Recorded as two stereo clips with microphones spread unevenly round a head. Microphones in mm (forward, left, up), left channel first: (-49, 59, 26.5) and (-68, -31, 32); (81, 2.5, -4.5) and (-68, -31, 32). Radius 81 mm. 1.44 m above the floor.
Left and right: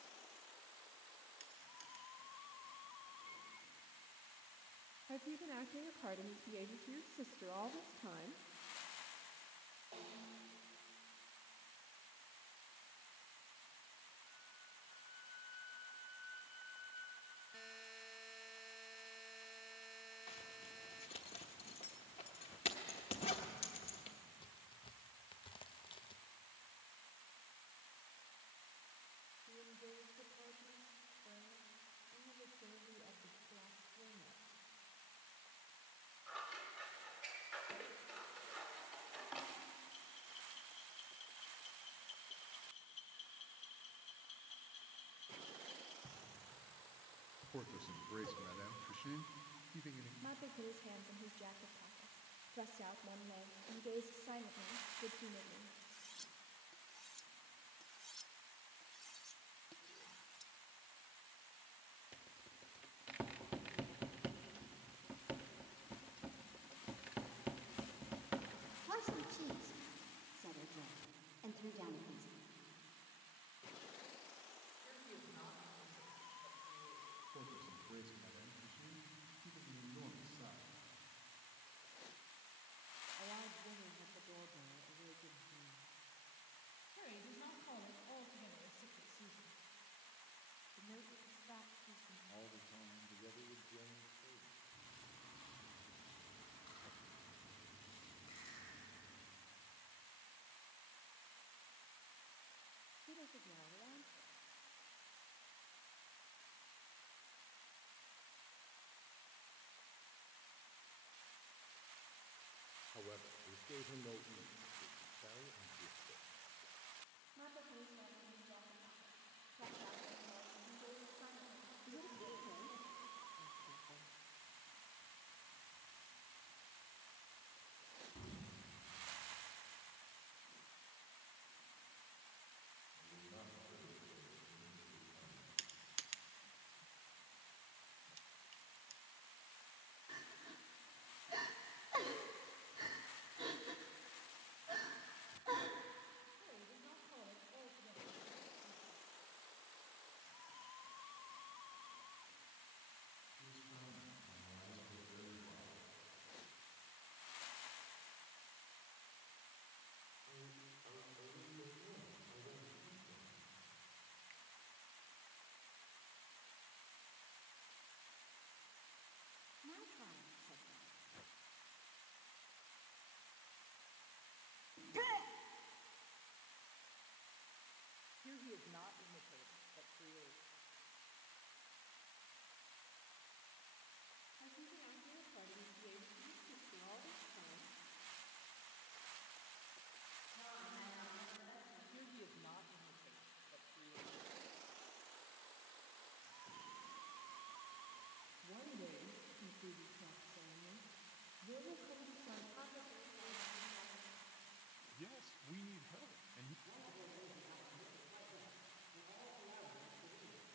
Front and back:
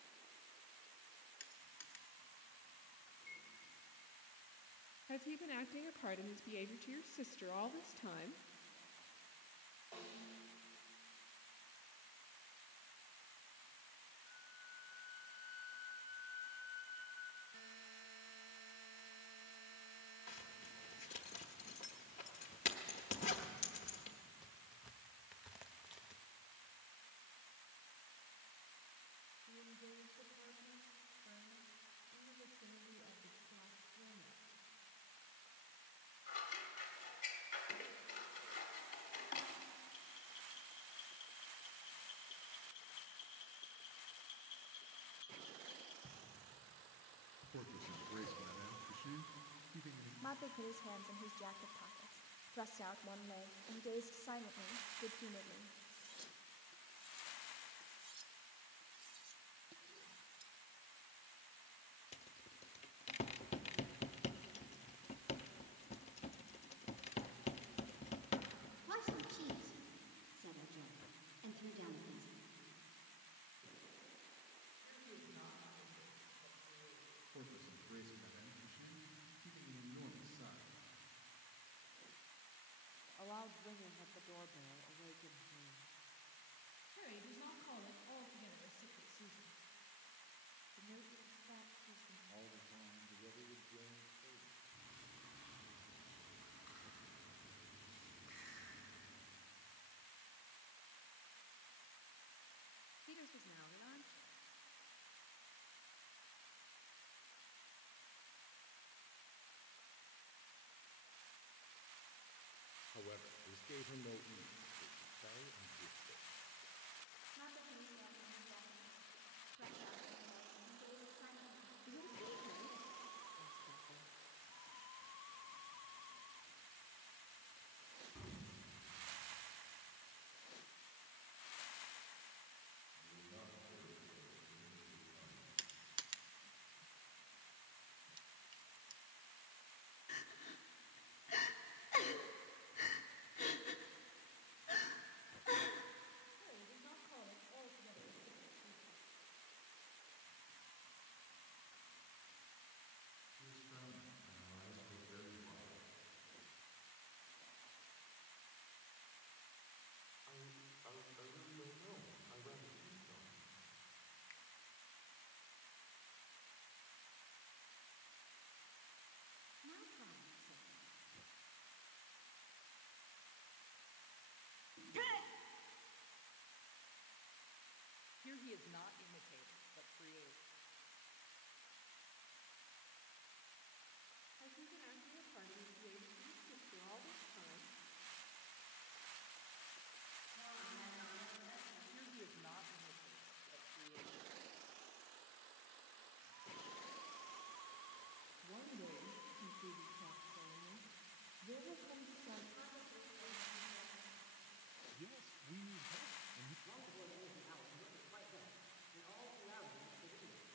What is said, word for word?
Have you been acting a part of misbehavior to your sister all this time? The engaged department, friends, in the vicinity of the clock window. Porthos embraced Madame Truchen, keeping an... Mabe put his hands in his jacket pockets, thrust out one leg, and gazed silently, good-humouredly. Try some cheese, said Adrien, and threw down a piece. Here he is not artistic, but creative. Porthos embraced Madame Truchen, keeping an enormous sigh. A loud ringing at the doorbell awakened me. Harry does not call it altogether a sickly season. The note was baptism. All the time together with James Foley. Peters was now the armchair. However, this gave him no ease, so she fell into a fit. Mabe put his hands in his jacket pocket, thrust out one leg, and gazed silently. Is it okay, Harry? asked Ethel. I will not hurt her for a minute at a time. She was frowning, and her eyes were very wide. I, I, I really don't know. I rather think so. Now try, said Ron. Here he is not imitating, but creating. Have you been acting a part of misbehavior to your sister all this time? No, I had not learned that. Here he is not imitating, but creating. One day, concluded Croc sullenly, there will come the sun. Mabe put his hands in his jacket pockets. Yes, we need help, and he... Don't worry anything out. I'm doing quite well. And all throughout against the window.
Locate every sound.
1.4 s crushing: 70° right, 1.5 m
3.2 s a microwave: 100° left, 3 m
5.1 s a woman speaking: 30° right, 0.5 m
9.9 s a snare drum: 95° right, 4.5 m
14.2 s a flute: 35° right, 1.2 m
17.5 s a buzzer: 165° left, 0.8 m
20.3 s a zipper: 65° left, 1.0 m
24.4 s a crack: 100° left, 0.7 m
29.5 s a woman speaking: 155° right, 1.3 m
36.3 s scissors: 25° right, 1.3 m
39.9 s a bell: 80° left, 2.5 m
46.0 s a pop: 140° right, 3 m
47.5 s a man speaking: 175° left, 1.0 m
50.2 s a woman speaking: 60° right, 0.6 m
55.8 s cutlery clinking: 165° left, 0.6 m
62.1 s a rattle: 25° right, 0.6 m
68.9 s a woman speaking: 160° right, 2 m
74.8 s a woman speaking: 150° left, 6.5 m
77.3 s a man speaking: 130° right, 2.5 m
83.2 s a woman speaking: 60° right, 0.8 m
87.0 s a woman speaking: 65° left, 1.3 m
90.8 s a woman speaking: 140° left, 2 m
92.3 s a man speaking: 120° left, 1.2 m
94.7 s cutlery clinking: 115° left, 9.5 m
103.1 s a woman speaking: 10° left, 0.5 m
112.9 s a man speaking: 10° right, 0.7 m
117.4 s a woman speaking: 145° right, 3 m
121.9 s a woman speaking: 40° left, 0.7 m
128.2 s an explosion: 110° left, 2.5 m
132.9 s a man speaking: 135° left, 8.5 m
135.6 s crushing: 105° right, 0.6 m
140.1 s crying: 35° right, 0.8 m
146.4 s a woman speaking: 50° right, 1.3 m
153.3 s a man speaking: 100° left, 6 m
160.3 s a man speaking: 90° right, 4.5 m
164.3 s a finger snap: 65° right, 1.0 m
169.6 s a woman speaking: 170° right, 1.6 m
174.8 s a shout: 160° right, 1.0 m
178.2 s a woman speaking: 25° right, 0.7 m
184.4 s a woman speaking: 95° left, 1.7 m
190.3 s a woman speaking: 125° left, 9 m
191.9 s a woman speaking: 95° left, 1.3 m
198.4 s a woman speaking: 110° right, 1.4 m
202.5 s a woman speaking: 155° left, 5.5 m
204.9 s a man speaking: 170° left, 0.5 m
206.7 s a man speaking: 75° right, 4.5 m